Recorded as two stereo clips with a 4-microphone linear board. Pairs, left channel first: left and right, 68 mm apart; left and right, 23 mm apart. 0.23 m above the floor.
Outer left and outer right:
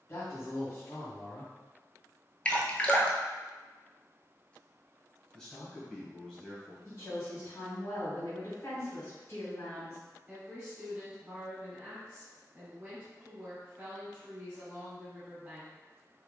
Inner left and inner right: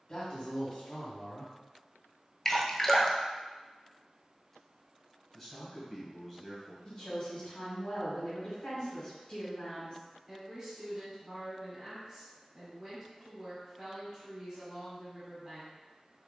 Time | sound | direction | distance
0.1 | a man speaking | 35° left (ahead or behind) | 1.9 m
2.5 | dripping | 15° left (ahead or behind) | 0.6 m
5.3 | a man speaking | 10° left (ahead or behind) | 1.1 m
6.8 | a woman speaking | 40° left (ahead or behind) | 1.9 m
10.3 | a woman speaking | 15° right (ahead or behind) | 1.6 m